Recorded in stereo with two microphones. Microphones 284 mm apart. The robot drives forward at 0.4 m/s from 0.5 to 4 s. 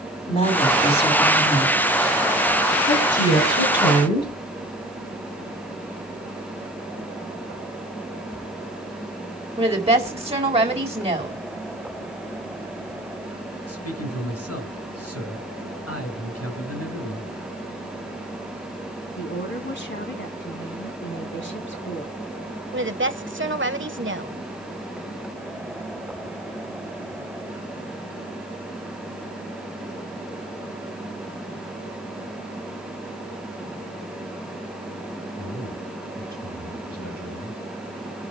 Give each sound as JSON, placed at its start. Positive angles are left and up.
{"t": 0.3, "sound": "a woman speaking", "side_deg": 20, "distance_m": 2.5}
{"t": 2.9, "sound": "a woman speaking", "side_deg": 35, "distance_m": 7.0}
{"t": 9.6, "sound": "a woman speaking", "side_deg": -20, "distance_m": 1.9}
{"t": 13.7, "sound": "a man speaking", "side_deg": 60, "distance_m": 4.0}
{"t": 19.1, "sound": "a woman speaking", "side_deg": 40, "distance_m": 3.0}
{"t": 22.7, "sound": "a woman speaking", "side_deg": -45, "distance_m": 1.1}
{"t": 35.4, "sound": "a man speaking", "side_deg": 75, "distance_m": 7.5}